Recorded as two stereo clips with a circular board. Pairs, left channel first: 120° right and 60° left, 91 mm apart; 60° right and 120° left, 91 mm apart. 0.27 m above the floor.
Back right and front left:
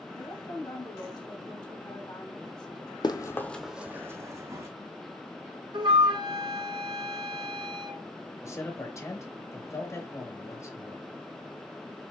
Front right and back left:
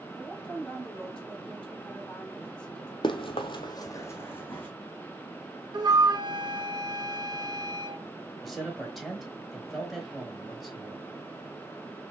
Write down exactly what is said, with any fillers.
What went down the road for twenty We set up our tent and felt at home once more.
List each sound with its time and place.
0.1 s a woman speaking: 135° right, 1.8 m
3.0 s running footsteps: 85° right, 0.7 m; by 4.7 s 15° left, 1.4 m
5.7 s a flute: 80° left, 1.1 m
8.4 s a man speaking: 150° right, 1.2 m